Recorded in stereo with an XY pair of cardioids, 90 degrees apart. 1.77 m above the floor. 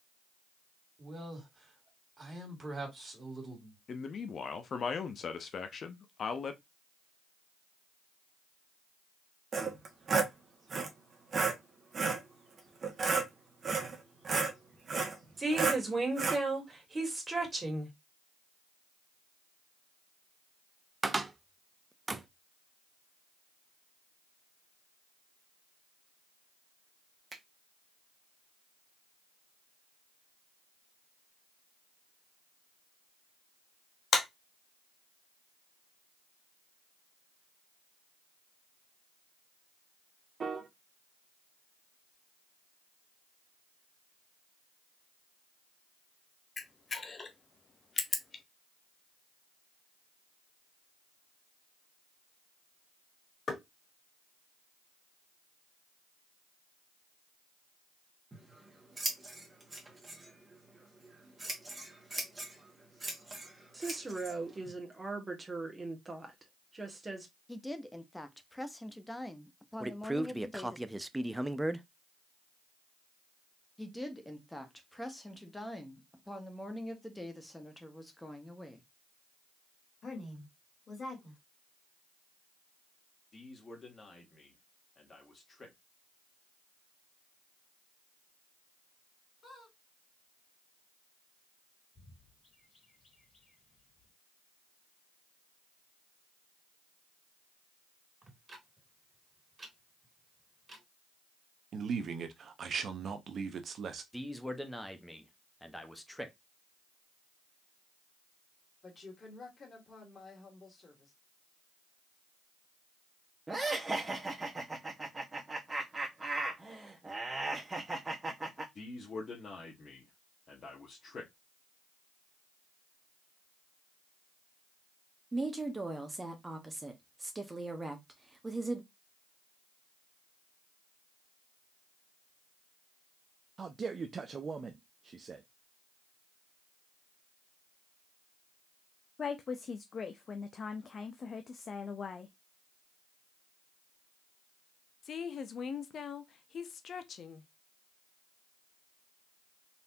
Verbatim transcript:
Well, I am perhaps a little. In the meanwhile, for my own satisfaction, I'll let See his wings now? He's stretching. Cicero is an arbiter in thought, just as he did, in fact, press him to dine. Upon Would it prove to be a copy of his Speedy Hummingbird? He did, in fact, press him to dine upon the morning of the day the senator was going away. Her name was Agna. These were denied me, and I was tricked. In leaving it, I shall not leave its less. These were denied me, and I was tricked. But you can reckon upon my humble service. These were denied me, and I was tricked. Major Doyle sat opposite, stiffly erect, with his ad- How dare you touch a woman, she said. Great was his grief when the time came for her to sail away. See his wings now? He's stretching.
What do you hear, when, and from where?
1.0 s a man speaking: 35° right, 2.5 m
3.9 s a man speaking: 55° left, 0.7 m
9.5 s sawing: 45° right, 1.4 m
15.4 s a woman speaking: 30° right, 2.5 m
21.0 s a cupboard door: 20° right, 0.6 m
27.3 s a finger snap: 25° right, 1.6 m
34.1 s a clap: 55° left, 1.1 m
40.4 s a piano: 45° right, 0.9 m
46.6 s a camera shutter: 40° left, 0.9 m
53.5 s knocking: 50° left, 3 m
58.3 s scissors: 20° right, 1.9 m
63.7 s a woman speaking: 20° right, 1.6 m
67.5 s a woman speaking: 10° left, 0.8 m
69.8 s a man speaking: 10° right, 0.5 m
73.8 s a woman speaking: 10° left, 1.4 m
80.0 s a woman speaking: 50° left, 3 m
83.3 s a man speaking: 35° left, 2 m
89.4 s a squeak: 50° left, 3 m
92.0 s a bird: 45° left, 3 m
98.2 s ticking: 35° right, 3 m
101.7 s a man speaking: 60° right, 0.9 m
104.1 s a man speaking: 5° left, 1.1 m
108.8 s a woman speaking: 40° left, 2.5 m
113.5 s laughter: 15° right, 1.6 m
118.8 s a man speaking: 45° left, 1.6 m
125.3 s a woman speaking: 20° right, 1.2 m
133.6 s a man speaking: 40° right, 0.5 m
139.2 s a woman speaking: 50° left, 0.6 m
145.0 s a woman speaking: 60° left, 0.8 m